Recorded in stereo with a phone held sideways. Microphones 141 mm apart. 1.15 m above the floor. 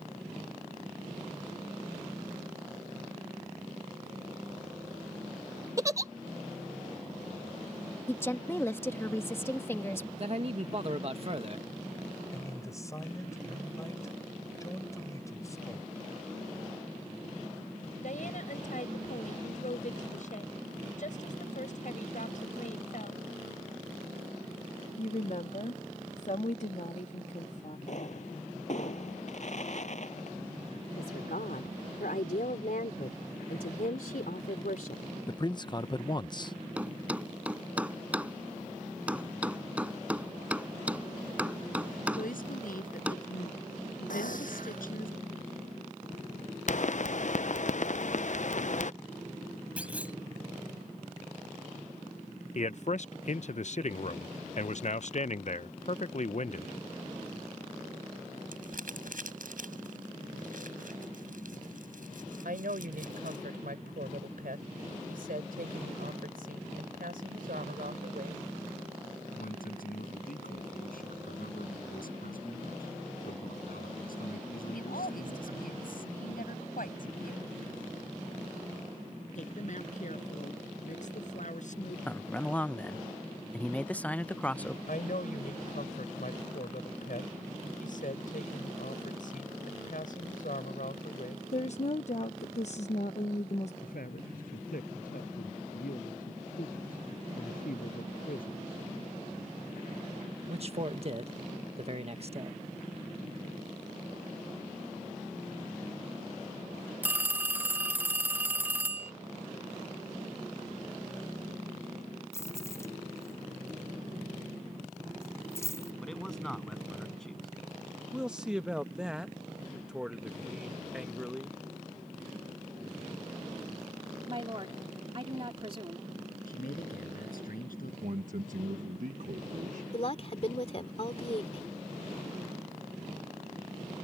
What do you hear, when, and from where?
5.8 s a giggle: 20° right (ahead or behind)
8.1 s a woman speaking: 15° left (ahead or behind)
10.2 s a man speaking: 45° right (ahead or behind)
12.3 s a man speaking: 20° left (ahead or behind)
18.0 s a woman speaking: 60° left (ahead or behind)
25.0 s a woman speaking: 55° left (ahead or behind)
27.9 s a pop: 55° left (ahead or behind)
31.0 s a woman speaking: 85° left
35.3 s a man speaking: 30° left (ahead or behind)
36.8 s a thud: 10° right (ahead or behind)
42.1 s a woman speaking: 75° left (ahead or behind)
44.1 s a gunshot: 70° left (ahead or behind)
46.7 s a pop: 60° left (ahead or behind)
49.8 s a clunk: 10° right (ahead or behind)
52.5 s a man speaking: 55° left (ahead or behind)
58.5 s crumpling: 70° right (ahead or behind)
62.5 s a woman speaking: 85° right
69.4 s a man speaking: 80° left
74.7 s a woman speaking: 85° left
79.3 s a woman speaking: 60° left (ahead or behind)
82.1 s a man speaking: 10° left (ahead or behind)
84.9 s a woman speaking: 70° left (ahead or behind)
91.5 s a woman speaking: 55° left (ahead or behind)
93.8 s a man speaking: 80° left
100.5 s a man speaking: 45° right (ahead or behind)
107.0 s a phone ringing: 10° right (ahead or behind)
112.3 s keys jangling: 20° left (ahead or behind)
116.0 s a man speaking: 5° left (ahead or behind)
118.1 s a man speaking: 5° right (ahead or behind)
124.3 s a woman speaking: 40° right (ahead or behind)
126.5 s a man speaking: 80° left
128.0 s a man speaking: 70° right (ahead or behind)
129.9 s a woman speaking: 45° left (ahead or behind)